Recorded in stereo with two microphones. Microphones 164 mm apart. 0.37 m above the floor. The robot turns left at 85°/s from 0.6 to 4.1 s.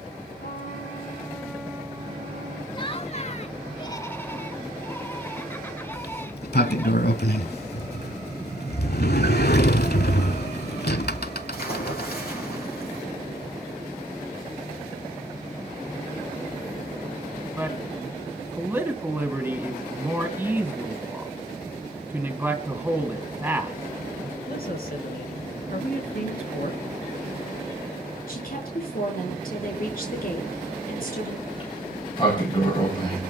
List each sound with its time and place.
0.4 s a trumpet: 80° left, 2 m; by 2.6 s 95° right, 2 m
2.8 s laughter: 135° left, 1.1 m; by 6.9 s 20° left, 1.1 m
5.9 s a sliding door: 80° left, 0.7 m
11.5 s a splash: 80° left, 8 m
17.6 s a man speaking: 10° right (ahead or behind), 3 m
24.5 s a man speaking: 70° left (ahead or behind), 3 m
28.3 s a woman speaking: 65° left (ahead or behind), 5.5 m
31.5 s a sliding door: 30° left (ahead or behind), 8.5 m